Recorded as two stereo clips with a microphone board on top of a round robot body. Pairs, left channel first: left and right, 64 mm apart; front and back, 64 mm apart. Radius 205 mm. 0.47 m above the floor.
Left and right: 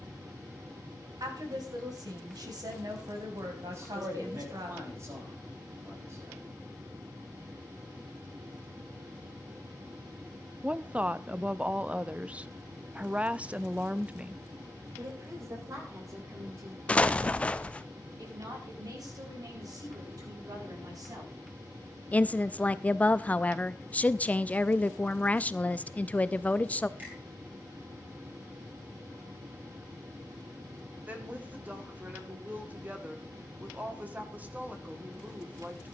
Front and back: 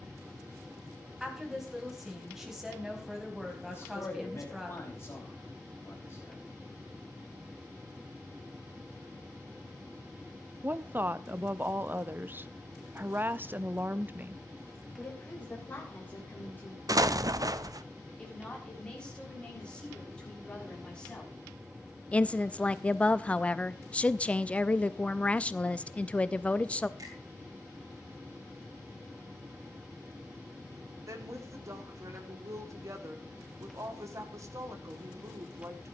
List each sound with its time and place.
1.2 s a woman speaking: 95° right, 3.5 m
3.7 s a man speaking: 50° right, 5.5 m
10.6 s a woman speaking: 145° right, 0.7 m
15.0 s a woman speaking: 60° right, 3.5 m
16.9 s an explosion: 160° left, 0.7 m
18.2 s a woman speaking: 75° right, 6.5 m
22.1 s a woman speaking: 50° left, 0.8 m
27.0 s a finger snap: 155° right, 7 m
31.1 s a woman speaking: 150° right, 2.5 m